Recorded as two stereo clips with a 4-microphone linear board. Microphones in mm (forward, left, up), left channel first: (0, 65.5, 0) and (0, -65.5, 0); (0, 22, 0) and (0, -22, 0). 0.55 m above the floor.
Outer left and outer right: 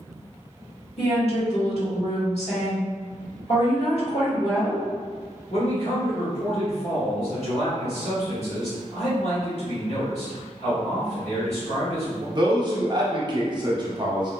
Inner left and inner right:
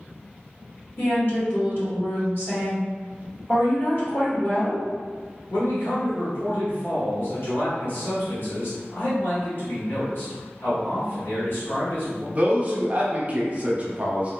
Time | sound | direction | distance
1.0 | a woman speaking | 55° left (ahead or behind) | 1.6 m
5.5 | a man speaking | 60° left (ahead or behind) | 1.4 m
12.3 | a man speaking | 35° right (ahead or behind) | 0.9 m